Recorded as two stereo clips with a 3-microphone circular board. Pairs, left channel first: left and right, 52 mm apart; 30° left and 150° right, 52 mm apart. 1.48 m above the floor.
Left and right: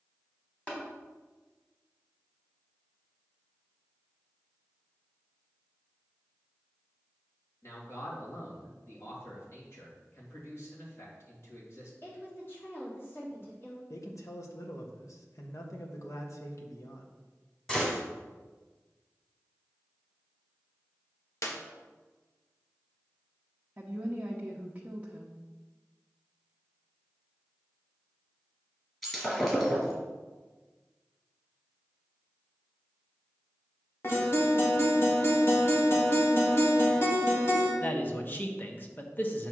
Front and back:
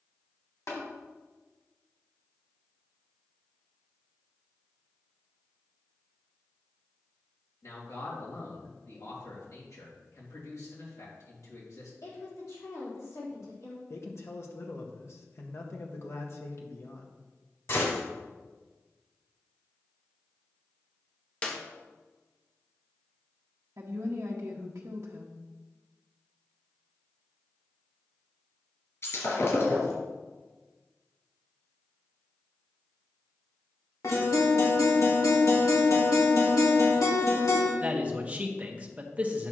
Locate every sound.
0.7 s tapping: 30° left, 3 m
7.6 s a man speaking: 50° left, 2.5 m
12.0 s a woman speaking: 45° left, 4 m
13.9 s a man speaking: 65° left, 1.2 m
17.7 s a gunshot: 15° left, 2 m
21.4 s a clap: 95° left, 1.1 m
23.8 s a woman speaking: 150° right, 0.8 m
29.0 s breaking glass: 10° left, 3 m
34.0 s a guitar: 45° left, 1.8 m
37.8 s a man speaking: 145° left, 1.1 m